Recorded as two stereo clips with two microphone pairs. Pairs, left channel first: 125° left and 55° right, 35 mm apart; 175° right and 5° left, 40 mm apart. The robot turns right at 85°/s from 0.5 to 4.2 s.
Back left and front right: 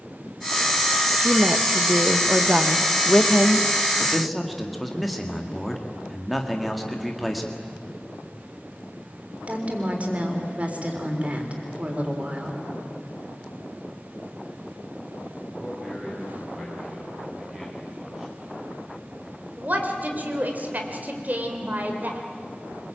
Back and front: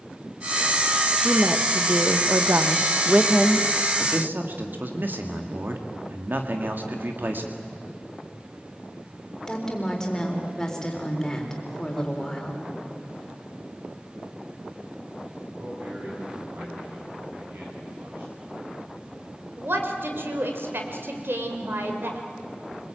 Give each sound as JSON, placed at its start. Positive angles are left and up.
{"t": 1.2, "sound": "a woman speaking", "azimuth_deg": -105, "distance_m": 1.4}
{"t": 4.0, "sound": "a man speaking", "azimuth_deg": 20, "distance_m": 1.9}
{"t": 9.5, "sound": "a woman speaking", "azimuth_deg": -105, "distance_m": 4.0}
{"t": 15.6, "sound": "a man speaking", "azimuth_deg": 25, "distance_m": 8.5}
{"t": 19.6, "sound": "a woman speaking", "azimuth_deg": -15, "distance_m": 3.5}